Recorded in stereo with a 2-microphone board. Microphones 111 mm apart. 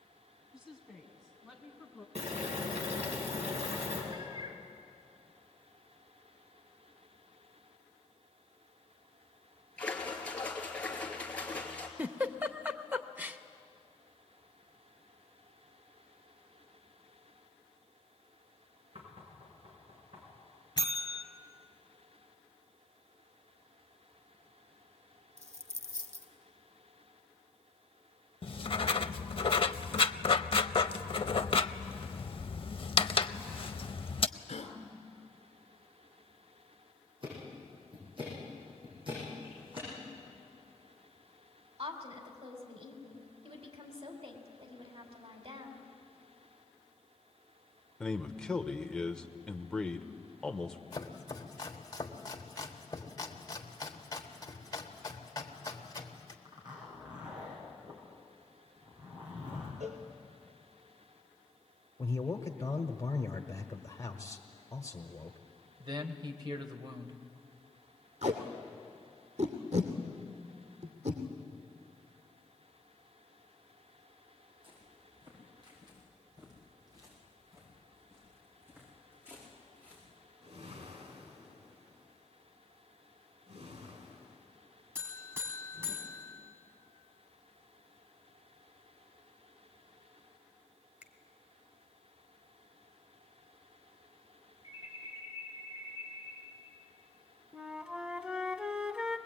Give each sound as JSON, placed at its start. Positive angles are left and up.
{"t": 0.5, "sound": "a woman speaking", "side_deg": -5, "distance_m": 2.5}
{"t": 2.1, "sound": "boiling", "side_deg": -65, "distance_m": 4.5}
{"t": 4.1, "sound": "a cat meowing", "side_deg": -40, "distance_m": 2.0}
{"t": 9.8, "sound": "a splash", "side_deg": 10, "distance_m": 2.5}
{"t": 12.0, "sound": "a giggle", "side_deg": -15, "distance_m": 0.7}
{"t": 18.9, "sound": "knocking", "side_deg": -60, "distance_m": 4.0}
{"t": 20.8, "sound": "a bell", "side_deg": 40, "distance_m": 1.1}
{"t": 25.4, "sound": "a dropped coin", "side_deg": -25, "distance_m": 1.2}
{"t": 28.4, "sound": "writing", "side_deg": 50, "distance_m": 0.5}
{"t": 34.5, "sound": "a gasp", "side_deg": 75, "distance_m": 1.7}
{"t": 37.2, "sound": "ticking", "side_deg": -45, "distance_m": 9.5}
{"t": 41.8, "sound": "a woman speaking", "side_deg": -60, "distance_m": 3.0}
{"t": 48.0, "sound": "a man speaking", "side_deg": 5, "distance_m": 1.0}
{"t": 50.9, "sound": "chopping", "side_deg": 35, "distance_m": 1.5}
{"t": 56.5, "sound": "a zipper", "side_deg": -40, "distance_m": 7.0}
{"t": 59.8, "sound": "a cowbell", "side_deg": -85, "distance_m": 2.5}
{"t": 62.0, "sound": "a man speaking", "side_deg": 30, "distance_m": 1.2}
{"t": 65.8, "sound": "a man speaking", "side_deg": -40, "distance_m": 1.5}
{"t": 68.2, "sound": "tape being pulled", "side_deg": -75, "distance_m": 2.5}
{"t": 74.6, "sound": "footsteps", "side_deg": -45, "distance_m": 9.0}
{"t": 80.4, "sound": "a whoosh", "side_deg": -70, "distance_m": 3.0}
{"t": 85.0, "sound": "a buzzer", "side_deg": -20, "distance_m": 3.5}
{"t": 91.0, "sound": "a finger snap", "side_deg": -10, "distance_m": 1.1}
{"t": 94.6, "sound": "an alarm", "side_deg": -35, "distance_m": 9.0}
{"t": 97.5, "sound": "a flute", "side_deg": -10, "distance_m": 0.9}